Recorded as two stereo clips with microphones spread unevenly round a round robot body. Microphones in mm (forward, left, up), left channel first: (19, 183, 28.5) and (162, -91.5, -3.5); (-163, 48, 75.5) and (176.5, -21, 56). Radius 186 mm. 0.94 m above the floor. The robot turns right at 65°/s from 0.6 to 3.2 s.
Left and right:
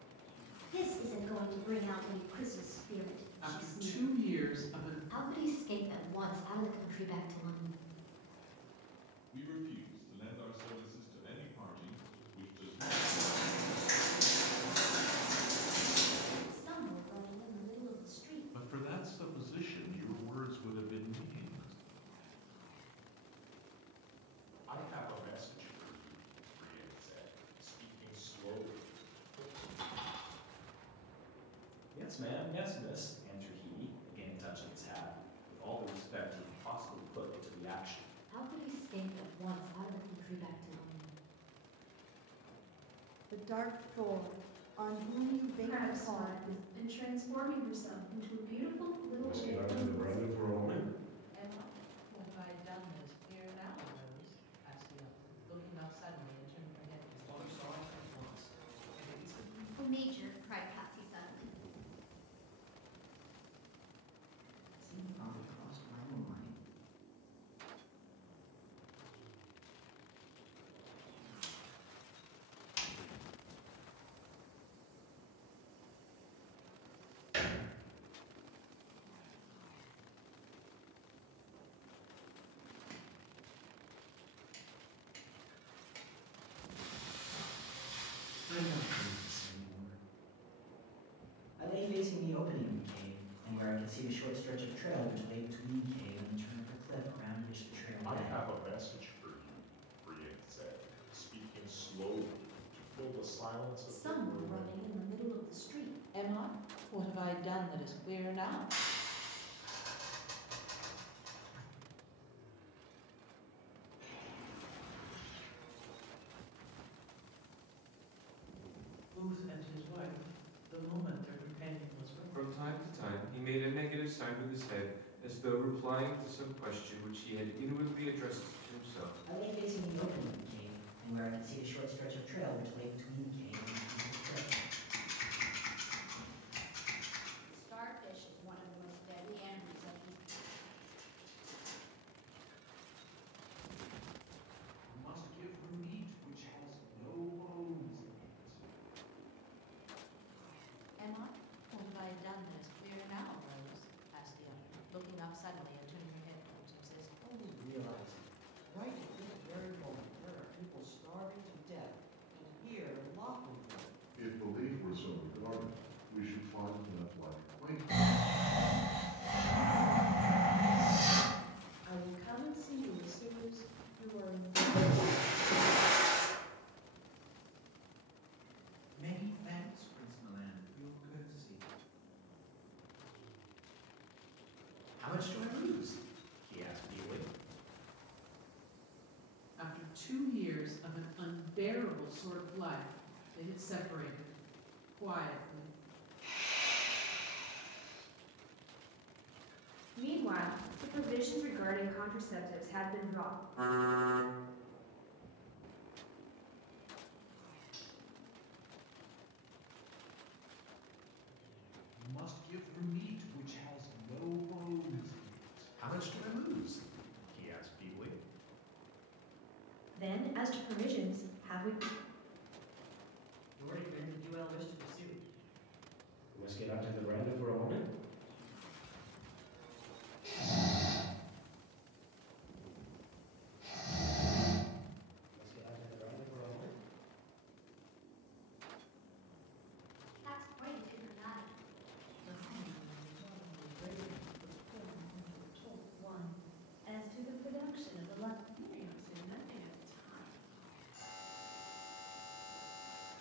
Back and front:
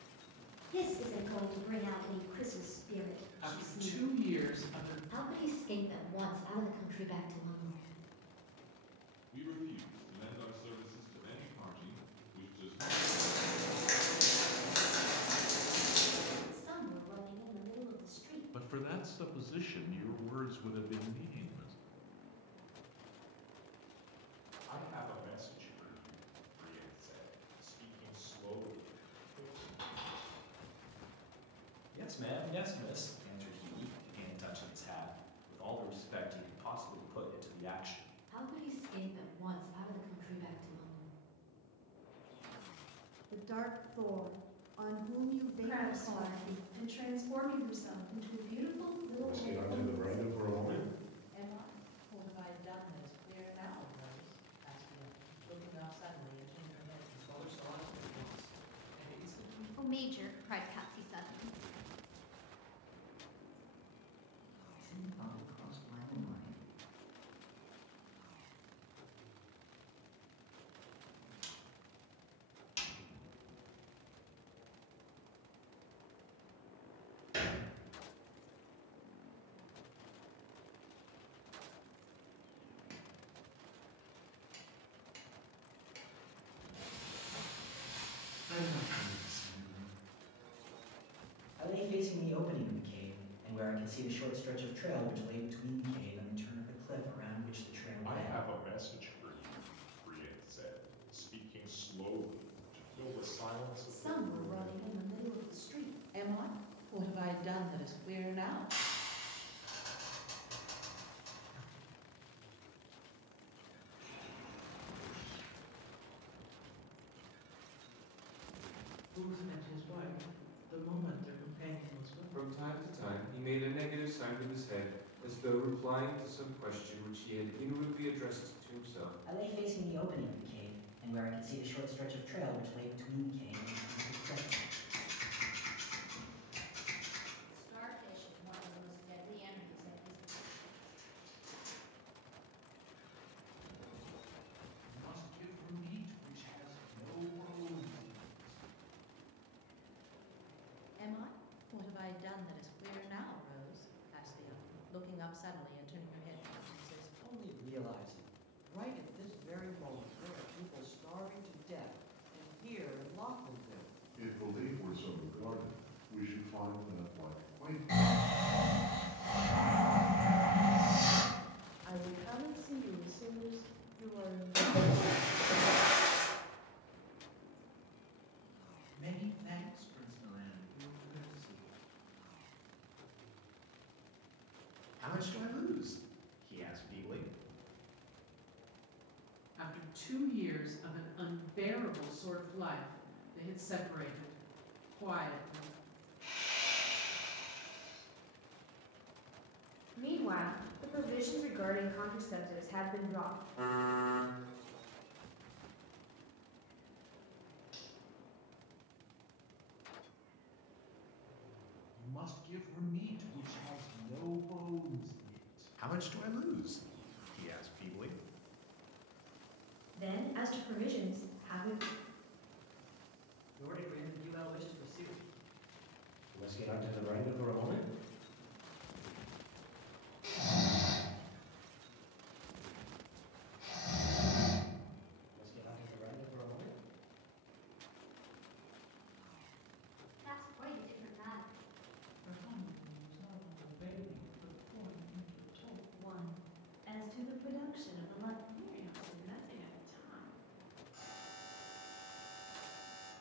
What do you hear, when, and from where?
0.7 s a woman speaking: 80° left, 0.9 m; by 4.1 s 120° right, 0.9 m
3.4 s a woman speaking: 125° right, 1.0 m
5.1 s a woman speaking: 100° left, 0.9 m
9.3 s a man speaking: 150° right, 0.9 m
12.8 s dripping: 170° right, 0.8 m
16.5 s a woman speaking: 80° right, 1.3 m
18.5 s a man speaking: 135° left, 0.5 m
24.7 s a man speaking: 80° right, 1.2 m
29.5 s a dropped coin: 120° right, 1.7 m
31.9 s a man speaking: 155° right, 0.9 m
38.3 s a woman speaking: 5° left, 0.9 m
43.3 s a woman speaking: 60° right, 0.6 m
45.6 s a woman speaking: 165° right, 1.9 m
49.2 s a man speaking: 90° right, 1.3 m
51.3 s a woman speaking: 175° right, 1.9 m
57.1 s a man speaking: 125° right, 1.9 m
59.8 s a woman speaking: 155° left, 0.6 m
64.8 s a man speaking: 165° right, 1.4 m
71.4 s a snare drum: straight ahead, 0.6 m
72.8 s a snare drum: 95° left, 0.6 m
77.3 s a thud: 90° right, 1.0 m
82.9 s chopping: 50° right, 0.8 m
86.7 s frying: 95° right, 1.6 m
88.5 s a man speaking: 30° right, 1.0 m
91.6 s a man speaking: straight behind, 1.6 m
98.0 s a man speaking: 140° right, 0.9 m
103.9 s a woman speaking: 40° right, 0.8 m
106.1 s a woman speaking: 40° left, 0.7 m
108.7 s frying: 120° right, 1.8 m
114.0 s a whoosh: 140° right, 1.6 m
119.1 s a woman speaking: 150° right, 1.8 m
122.3 s a man speaking: 90° right, 1.4 m
129.2 s a man speaking: 160° right, 1.9 m
133.5 s scissors: 95° left, 0.7 m
137.5 s a woman speaking: 75° right, 1.3 m
140.3 s a cupboard door: 140° right, 1.7 m
144.8 s a man speaking: 170° right, 1.6 m
151.0 s a woman speaking: 115° left, 0.5 m
157.2 s a man speaking: 100° right, 0.7 m
164.2 s a man speaking: 105° right, 1.4 m
167.9 s snoring: 135° right, 1.3 m
171.8 s a woman speaking: 70° left, 0.6 m
174.6 s a splash: 175° right, 1.5 m
178.9 s a man speaking: 165° right, 1.6 m
185.0 s a man speaking: 85° right, 0.9 m
189.6 s a woman speaking: 135° right, 1.2 m
196.2 s sawing: 155° left, 1.2 m
200.0 s a woman speaking: 110° right, 0.8 m
203.6 s typing on a keyboard: 115° right, 1.9 m
207.7 s cutlery clinking: 165° right, 1.7 m
211.9 s a man speaking: 90° left, 0.6 m
215.8 s a man speaking: 140° left, 0.6 m
219.9 s a woman speaking: 60° right, 1.1 m
221.8 s a snare drum: 130° right, 0.6 m
223.6 s a man speaking: 115° left, 1.0 m
226.3 s a man speaking: 175° left, 0.8 m
230.2 s snoring: 170° right, 0.7 m
235.3 s a man speaking: 140° right, 1.8 m
240.2 s a woman speaking: 105° right, 1.8 m
242.2 s a woman speaking: 140° right, 1.4 m
245.9 s a woman speaking: 130° right, 1.9 m
248.4 s a woman speaking: 105° right, 1.5 m
250.9 s a buzzer: 115° left, 1.2 m